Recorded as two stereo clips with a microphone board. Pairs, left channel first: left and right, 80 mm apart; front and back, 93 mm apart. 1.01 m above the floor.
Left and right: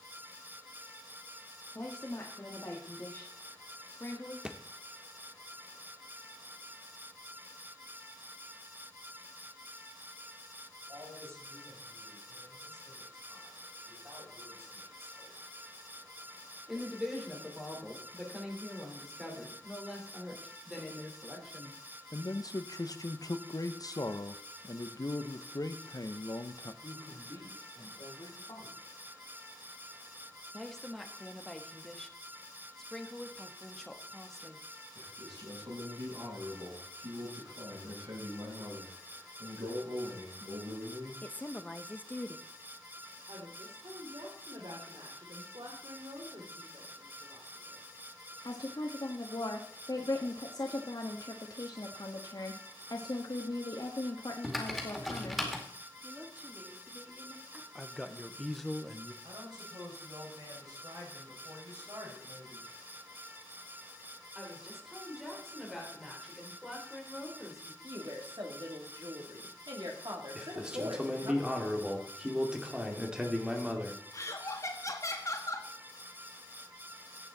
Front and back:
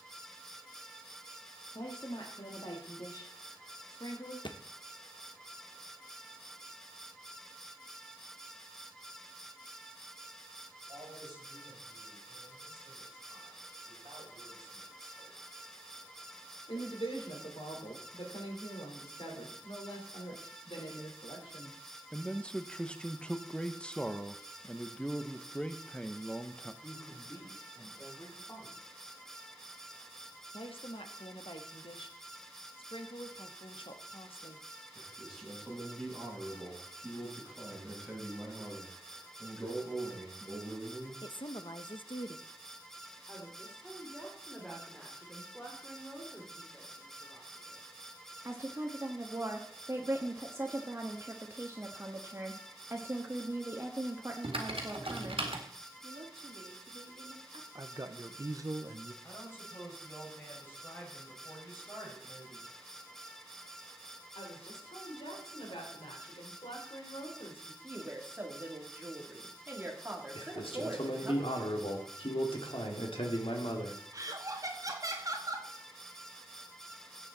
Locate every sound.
1.8 s a woman speaking: 35° left, 2 m
4.5 s a thud: 15° right, 0.9 m
10.9 s a man speaking: 135° right, 7.5 m
16.7 s a woman speaking: 5° right, 4 m
22.1 s a man speaking: 75° left, 0.9 m
26.8 s a woman speaking: 65° left, 3.5 m
30.5 s a woman speaking: 5° left, 1.5 m
35.0 s a man speaking: 95° right, 8 m
41.2 s a woman speaking: 20° left, 0.8 m
43.3 s a woman speaking: 85° right, 3 m
48.5 s a woman speaking: 120° left, 1.2 m
54.4 s typing on a keyboard: straight behind, 2 m
56.0 s a woman speaking: 160° right, 2.5 m
57.8 s a man speaking: 175° left, 0.9 m
59.2 s a man speaking: 60° right, 5.5 m
64.3 s a woman speaking: 5° right, 3.5 m
67.8 s a woman speaking: 110° right, 3 m
70.3 s a man speaking: 10° right, 2.5 m
74.1 s laughter: 135° left, 1.4 m